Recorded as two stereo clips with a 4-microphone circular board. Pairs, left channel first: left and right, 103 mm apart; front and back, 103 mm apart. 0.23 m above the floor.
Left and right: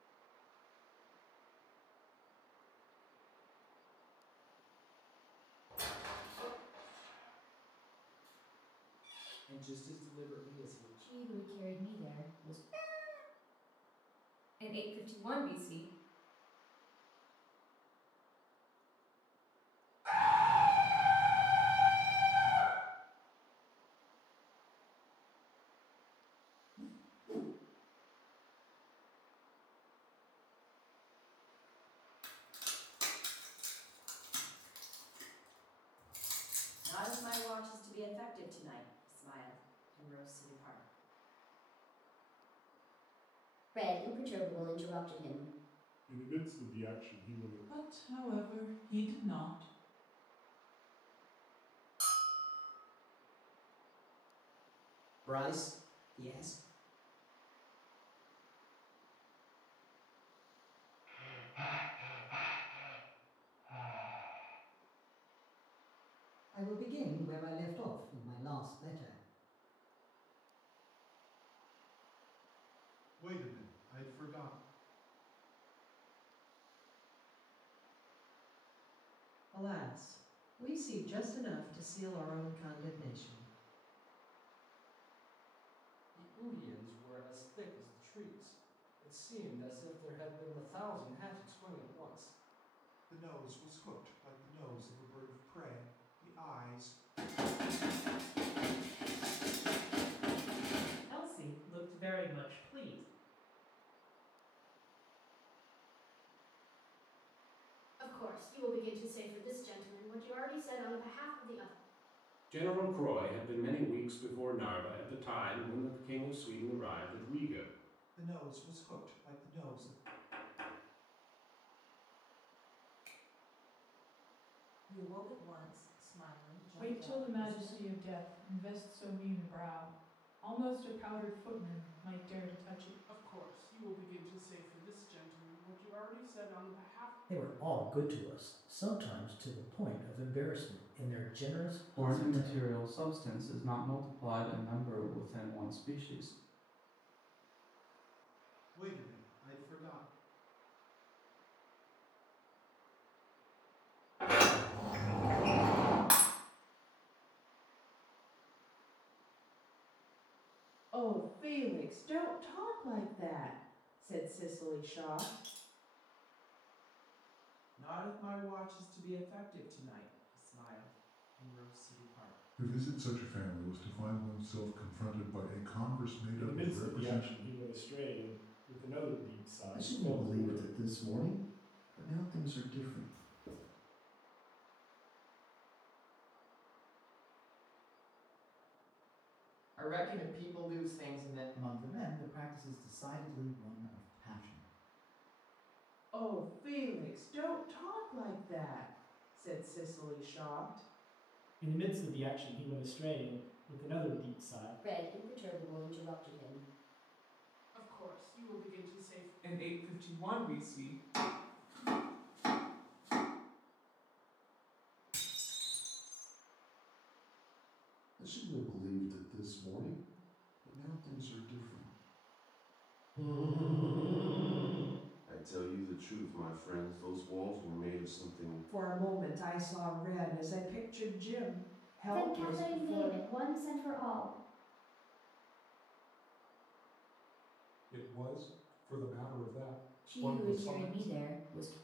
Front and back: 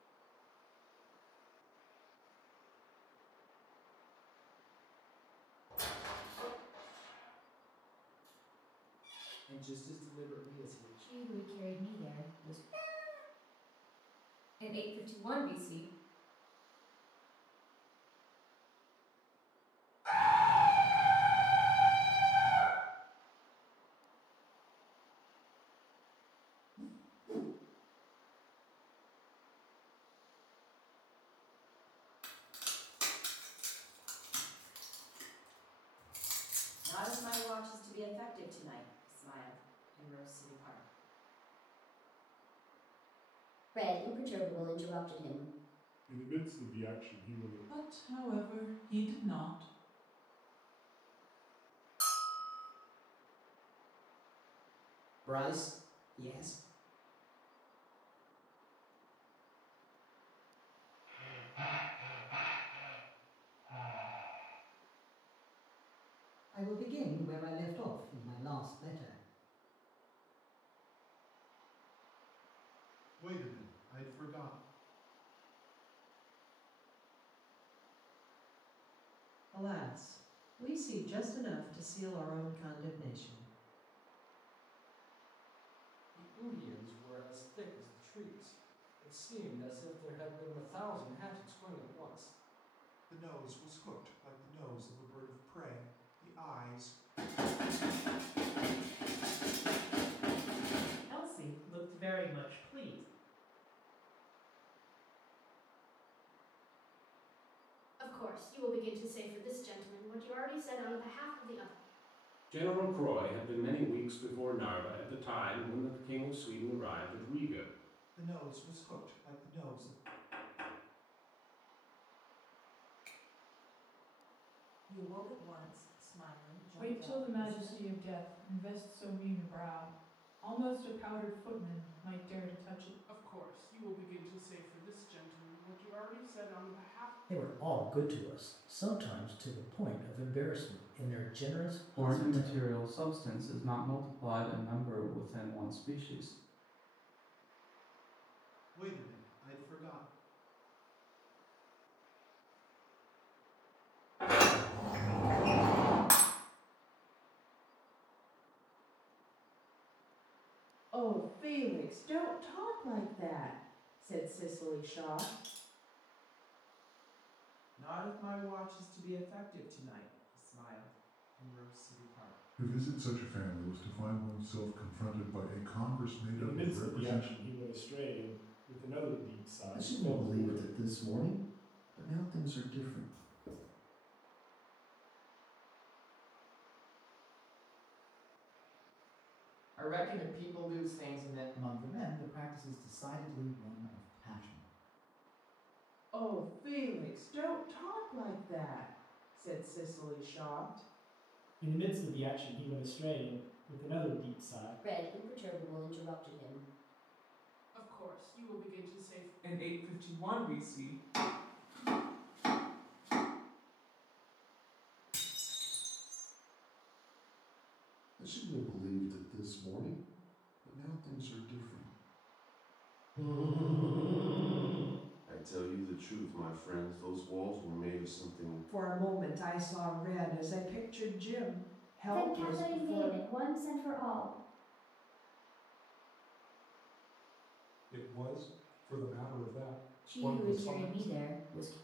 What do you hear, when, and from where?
5.7 s a squeak: 40° right, 0.6 m
9.5 s a man speaking: 65° left, 1.7 m
11.0 s a woman speaking: 105° right, 1.3 m
12.7 s a cat meowing: 170° right, 0.5 m
14.6 s a woman speaking: 25° left, 1.5 m
20.1 s a scream: 50° right, 1.0 m
26.8 s a whoosh: 135° right, 1.0 m
32.2 s a crack: 115° right, 1.3 m
36.8 s a woman speaking: 175° left, 1.9 m
43.8 s a woman speaking: 10° left, 1.4 m
46.1 s a man speaking: 65° left, 2.0 m
47.7 s a woman speaking: 85° left, 1.5 m
52.0 s a bell: 120° right, 1.5 m
55.3 s a man speaking: 175° left, 1.5 m
61.1 s breathing: 170° right, 0.8 m
66.5 s a man speaking: 115° left, 1.4 m
73.2 s a man speaking: 125° left, 1.0 m
79.5 s a woman speaking: 125° left, 1.0 m
86.2 s a man speaking: 135° right, 2.0 m
93.1 s a man speaking: 80° left, 0.9 m
97.2 s dishes clattering: 5° right, 0.6 m
101.1 s a woman speaking: 120° left, 1.8 m
108.0 s a woman speaking: 85° left, 1.9 m
112.5 s a man speaking: straight behind, 1.9 m
118.2 s a man speaking: 175° right, 1.4 m
120.0 s knocking: 65° left, 0.8 m
123.0 s a finger snap: 110° right, 1.0 m
124.9 s a woman speaking: 125° left, 1.7 m
126.8 s a woman speaking: 160° right, 1.1 m
133.1 s a woman speaking: 125° right, 1.2 m
137.3 s a man speaking: 75° right, 1.2 m
142.0 s a man speaking: 160° left, 1.4 m
148.8 s a man speaking: 130° right, 1.3 m
154.2 s a sliding door: 30° left, 1.9 m
156.1 s breaking glass: 155° right, 0.7 m
160.9 s a woman speaking: 45° left, 1.0 m
165.2 s crushing: 80° left, 1.8 m
167.8 s a woman speaking: 130° left, 1.3 m
172.6 s a man speaking: 170° left, 0.9 m
176.4 s a man speaking: 135° right, 1.6 m
179.7 s a man speaking: 145° left, 1.0 m
183.1 s writing: 100° left, 1.1 m
189.8 s a woman speaking: 155° left, 2.0 m
191.5 s a man speaking: 100° left, 1.6 m
196.1 s a woman speaking: straight behind, 1.6 m
201.6 s a man speaking: 10° left, 1.4 m
204.8 s a woman speaking: 40° right, 0.9 m
207.7 s a woman speaking: 165° left, 1.8 m
209.4 s a woman speaking: 170° left, 1.6 m
211.1 s chopping: 70° left, 1.5 m
215.1 s dishes clattering: 40° right, 1.0 m
218.2 s a man speaking: 125° right, 1.4 m
223.2 s laughter: 120° left, 1.7 m
225.3 s a man speaking: 80° left, 1.5 m
228.7 s a woman speaking: 115° right, 1.7 m
232.1 s a woman speaking: straight behind, 1.3 m
237.9 s a man speaking: 70° left, 1.2 m
240.1 s a woman speaking: 135° left, 1.6 m